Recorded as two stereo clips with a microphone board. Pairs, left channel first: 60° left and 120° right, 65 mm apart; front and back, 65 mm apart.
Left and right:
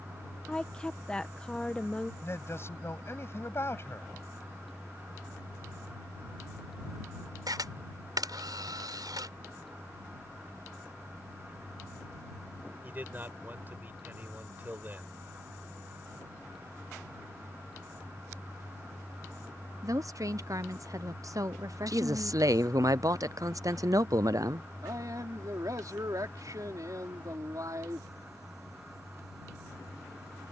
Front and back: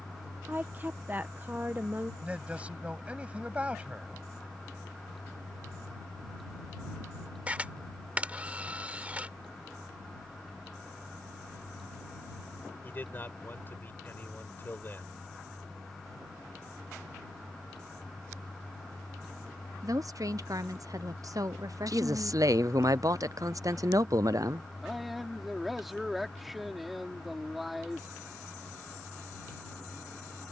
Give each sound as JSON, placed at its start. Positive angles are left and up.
{"t": 0.5, "sound": "a woman speaking", "azimuth_deg": 130}
{"t": 2.2, "sound": "a man speaking", "azimuth_deg": 110}
{"t": 7.5, "sound": "a camera shutter", "azimuth_deg": -110}
{"t": 12.8, "sound": "a man speaking", "azimuth_deg": -60}
{"t": 19.8, "sound": "a woman speaking", "azimuth_deg": -150}
{"t": 21.9, "sound": "a man speaking", "azimuth_deg": -150}
{"t": 24.8, "sound": "a man speaking", "azimuth_deg": -90}